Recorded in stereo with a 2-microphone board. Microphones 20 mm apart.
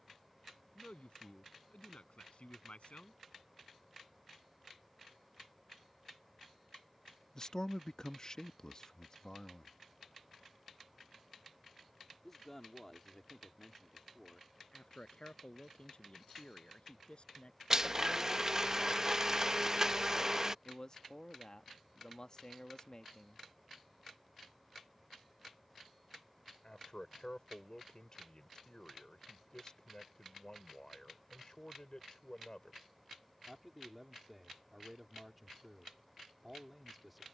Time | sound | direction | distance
0.8 | a man speaking | 75° left (ahead or behind) | ?
7.3 | a man speaking | 30° left (ahead or behind) | ?
12.2 | a man speaking | 20° left (ahead or behind) | ?
14.7 | a man speaking | 55° left (ahead or behind) | ?
17.7 | a blender | 25° right (ahead or behind) | ?
20.6 | a man speaking | 35° left (ahead or behind) | ?
26.6 | a man speaking | 45° left (ahead or behind) | ?
33.5 | a man speaking | 5° right (ahead or behind) | ?